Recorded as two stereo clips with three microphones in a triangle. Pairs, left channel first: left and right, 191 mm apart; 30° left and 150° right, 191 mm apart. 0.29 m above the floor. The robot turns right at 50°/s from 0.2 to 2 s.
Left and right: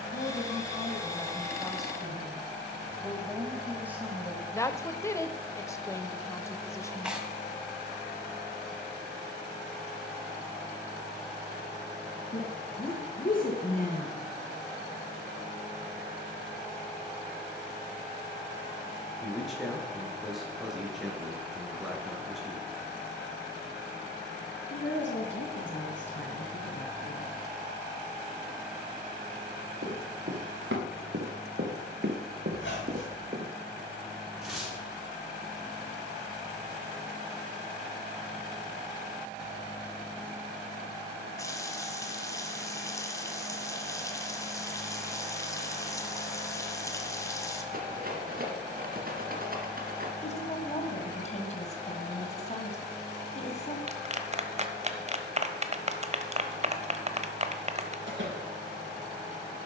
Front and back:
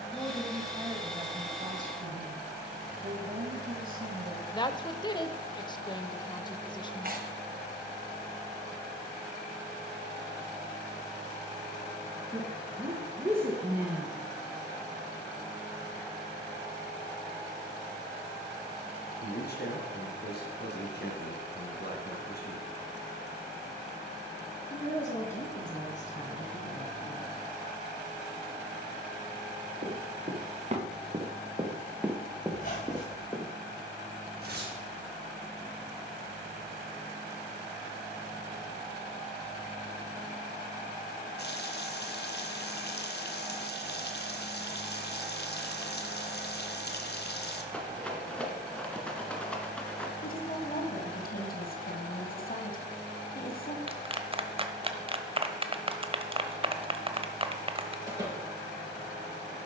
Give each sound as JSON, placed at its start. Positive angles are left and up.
{"t": 0.1, "sound": "a woman speaking", "azimuth_deg": 100, "distance_m": 2.0}
{"t": 4.5, "sound": "a woman speaking", "azimuth_deg": 40, "distance_m": 0.9}
{"t": 7.0, "sound": "tearing paper", "azimuth_deg": -175, "distance_m": 2.0}
{"t": 12.3, "sound": "a woman speaking", "azimuth_deg": 135, "distance_m": 4.5}
{"t": 19.2, "sound": "a man speaking", "azimuth_deg": 0, "distance_m": 4.5}
{"t": 24.7, "sound": "a woman speaking", "azimuth_deg": 80, "distance_m": 3.5}
{"t": 29.8, "sound": "running footsteps", "azimuth_deg": -105, "distance_m": 4.0}
{"t": 32.5, "sound": "a squeak", "azimuth_deg": 75, "distance_m": 7.0}
{"t": 34.4, "sound": "tearing paper", "azimuth_deg": 180, "distance_m": 4.5}
{"t": 41.4, "sound": "a running tap", "azimuth_deg": 20, "distance_m": 1.5}
{"t": 47.7, "sound": "a rattle", "azimuth_deg": -55, "distance_m": 2.5}
{"t": 50.2, "sound": "a woman speaking", "azimuth_deg": 45, "distance_m": 2.0}
{"t": 53.9, "sound": "a clap", "azimuth_deg": -110, "distance_m": 1.1}
{"t": 58.1, "sound": "a door slam", "azimuth_deg": -80, "distance_m": 6.0}